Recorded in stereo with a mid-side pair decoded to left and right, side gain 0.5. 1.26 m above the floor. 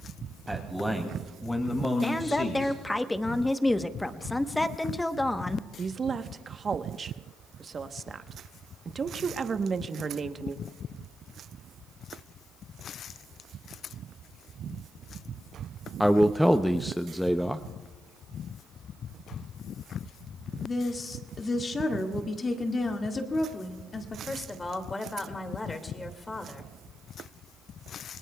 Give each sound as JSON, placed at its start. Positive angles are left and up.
{"t": 0.5, "sound": "a man speaking", "azimuth_deg": -5, "distance_m": 2.5}
{"t": 2.0, "sound": "a woman speaking", "azimuth_deg": 15, "distance_m": 1.0}
{"t": 5.8, "sound": "a woman speaking", "azimuth_deg": -35, "distance_m": 1.0}
{"t": 16.0, "sound": "a man speaking", "azimuth_deg": 5, "distance_m": 0.6}
{"t": 20.6, "sound": "a woman speaking", "azimuth_deg": 30, "distance_m": 2.0}
{"t": 24.3, "sound": "a woman speaking", "azimuth_deg": 25, "distance_m": 2.0}